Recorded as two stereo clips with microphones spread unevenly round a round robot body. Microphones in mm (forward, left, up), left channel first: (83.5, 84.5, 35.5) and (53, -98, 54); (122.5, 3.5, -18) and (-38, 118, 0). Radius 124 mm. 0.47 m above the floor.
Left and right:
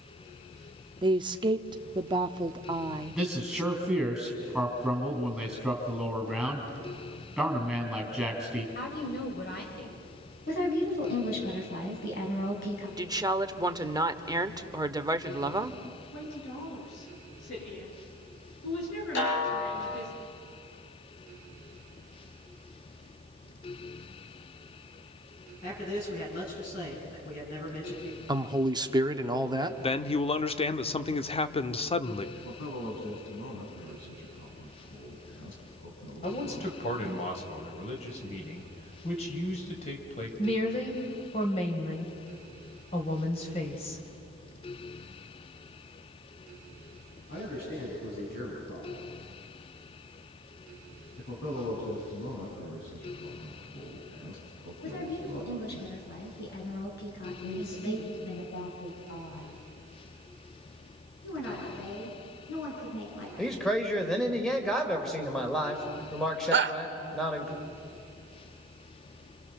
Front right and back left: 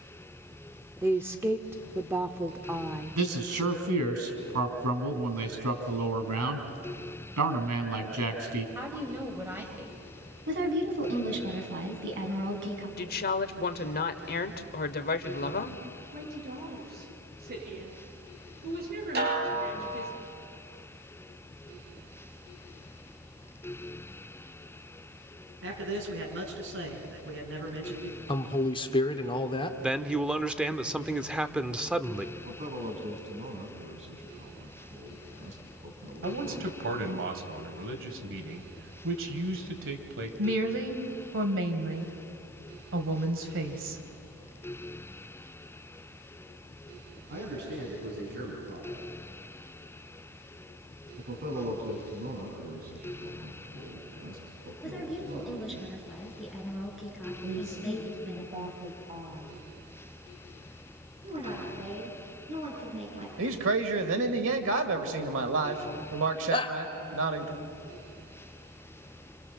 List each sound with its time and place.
1.0 s a woman speaking: 140° right, 0.7 m
3.1 s a man speaking: 170° left, 3.5 m
8.8 s a woman speaking: 65° left, 3 m
10.5 s a woman speaking: 125° left, 5 m
13.0 s a woman speaking: 30° right, 1.5 m
16.1 s a woman speaking: 105° left, 9.5 m
19.1 s a snare drum: 110° left, 9 m
25.6 s a man speaking: 130° left, 6.5 m
28.3 s a man speaking: 45° right, 1.4 m
29.8 s a man speaking: 55° left, 1.0 m
32.4 s a man speaking: 90° left, 4.5 m
36.2 s a man speaking: 135° left, 3 m
40.4 s a woman speaking: 135° left, 3 m
47.3 s a man speaking: 120° left, 5.5 m
51.2 s a man speaking: 105° left, 5 m
54.8 s a woman speaking: 55° left, 7.5 m
57.4 s a woman speaking: 85° left, 3.5 m
61.2 s a woman speaking: 90° left, 7 m
63.4 s a man speaking: 165° left, 2 m
66.5 s a shout: 100° right, 1.4 m